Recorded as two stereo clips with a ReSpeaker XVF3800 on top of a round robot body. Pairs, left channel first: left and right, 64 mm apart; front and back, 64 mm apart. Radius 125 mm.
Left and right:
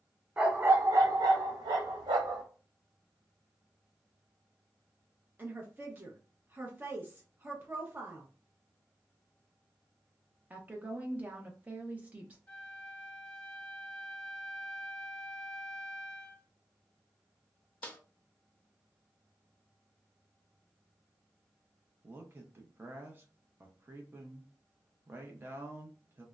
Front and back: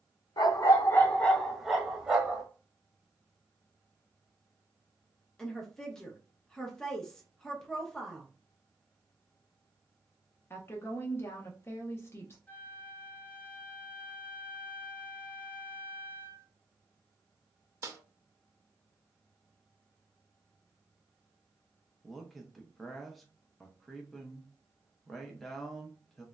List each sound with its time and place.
0.4 s a dog barking: 20° right, 0.6 m; by 2.4 s 110° right, 1.2 m
5.4 s a woman speaking: 75° right, 0.9 m
10.5 s a woman speaking: 35° right, 0.7 m
12.5 s a flute: 40° left, 1.0 m
17.8 s a snare drum: 150° left, 0.6 m
22.0 s a man speaking: 90° right, 0.8 m